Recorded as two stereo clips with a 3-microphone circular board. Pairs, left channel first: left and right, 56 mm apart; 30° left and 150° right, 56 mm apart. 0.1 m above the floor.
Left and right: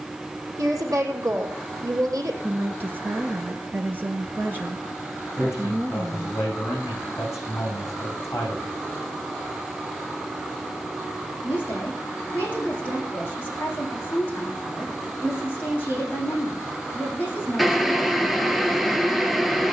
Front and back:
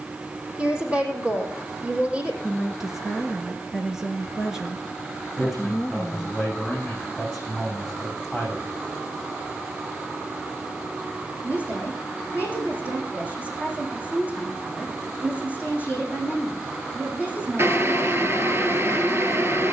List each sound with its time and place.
0.6 s a woman speaking: 90° right, 3 m
2.4 s a woman speaking: 75° right, 1.3 m
5.4 s a man speaking: 125° left, 7 m
11.4 s a woman speaking: 145° left, 6.5 m
17.6 s boiling: straight behind, 1.3 m